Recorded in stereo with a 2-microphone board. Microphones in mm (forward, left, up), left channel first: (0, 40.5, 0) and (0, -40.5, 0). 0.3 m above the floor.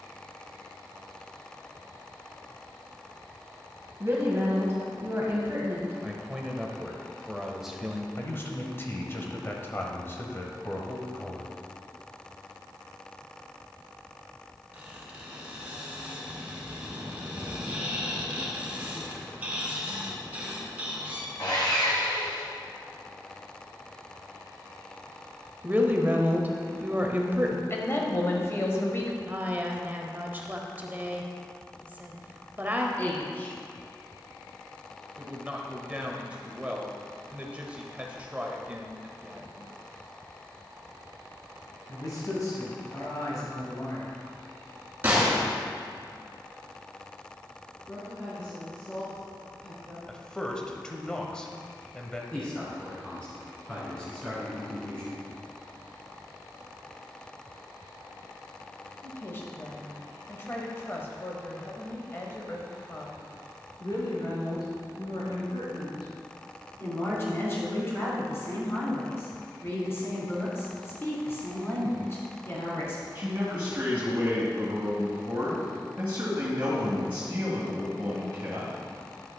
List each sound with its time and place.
4.0 s a woman speaking: 35° right (ahead or behind), 1.4 m
6.0 s a man speaking: 5° right (ahead or behind), 0.9 m
8.2 s a man speaking: 30° left (ahead or behind), 1.2 m
14.7 s a squeak: 20° right (ahead or behind), 2.5 m
21.4 s sawing: 60° left (ahead or behind), 2.5 m
25.6 s a woman speaking: 20° right (ahead or behind), 0.9 m
27.7 s a woman speaking: 30° left (ahead or behind), 1.4 m
29.3 s a woman speaking: 20° right (ahead or behind), 1.0 m
33.0 s a woman speaking: 20° left (ahead or behind), 2 m
35.2 s a man speaking: 15° right (ahead or behind), 1.1 m
41.9 s a man speaking: 45° left (ahead or behind), 2.5 m
45.0 s a gunshot: 20° right (ahead or behind), 2.5 m
47.9 s a woman speaking: 15° left (ahead or behind), 3 m
50.1 s a man speaking: 10° left (ahead or behind), 1.0 m
52.3 s a man speaking: 15° left (ahead or behind), 3 m
59.0 s a woman speaking: 30° left (ahead or behind), 1.4 m
63.8 s a woman speaking: 65° left (ahead or behind), 3.5 m
66.8 s a woman speaking: 30° left (ahead or behind), 3 m
73.2 s a man speaking: 25° right (ahead or behind), 2 m